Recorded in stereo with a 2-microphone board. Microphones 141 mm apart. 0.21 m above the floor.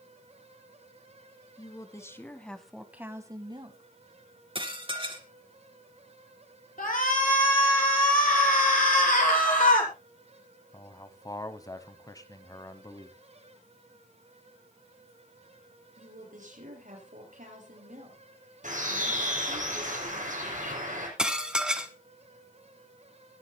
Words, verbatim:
You will this year have four cows in milk. Oh, how far was I from questioning her unbelief? You will this year have four cows in milk.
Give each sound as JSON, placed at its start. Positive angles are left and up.
{"t": 1.6, "sound": "a woman speaking", "side_deg": 25, "distance_m": 1.8}
{"t": 4.5, "sound": "dishes clattering", "side_deg": -35, "distance_m": 2.0}
{"t": 6.8, "sound": "a shout", "side_deg": 75, "distance_m": 4.0}
{"t": 10.7, "sound": "a man speaking", "side_deg": 25, "distance_m": 1.0}
{"t": 16.0, "sound": "a woman speaking", "side_deg": -70, "distance_m": 6.0}
{"t": 18.6, "sound": "a bird", "side_deg": -65, "distance_m": 8.0}
{"t": 21.2, "sound": "dishes clattering", "side_deg": -5, "distance_m": 1.3}